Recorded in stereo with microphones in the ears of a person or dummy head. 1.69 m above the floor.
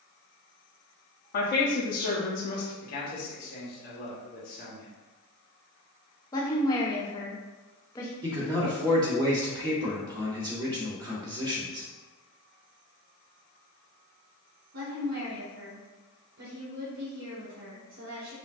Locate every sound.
1.3 s a woman speaking: 60° left (ahead or behind), 0.6 m
2.8 s a man speaking: 55° left (ahead or behind), 1.2 m
6.3 s a woman speaking: 20° left (ahead or behind), 0.8 m
8.2 s a man speaking: 20° right (ahead or behind), 1.4 m
14.7 s a woman speaking: 65° right (ahead or behind), 1.5 m